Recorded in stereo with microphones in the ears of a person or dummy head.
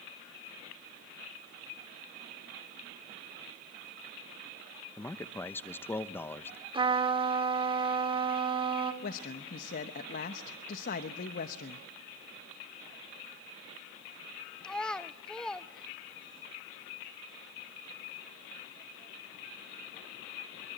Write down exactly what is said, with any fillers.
The market price was twelve dollars. Western, he said at last, decidedly Western.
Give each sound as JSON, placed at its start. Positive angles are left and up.
{"t": 5.0, "sound": "a man speaking", "side_deg": 15, "distance_m": 0.8}
{"t": 6.7, "sound": "a trumpet", "side_deg": -25, "distance_m": 1.8}
{"t": 9.0, "sound": "a man speaking", "side_deg": 45, "distance_m": 0.9}
{"t": 14.6, "sound": "a child speaking", "side_deg": 10, "distance_m": 0.7}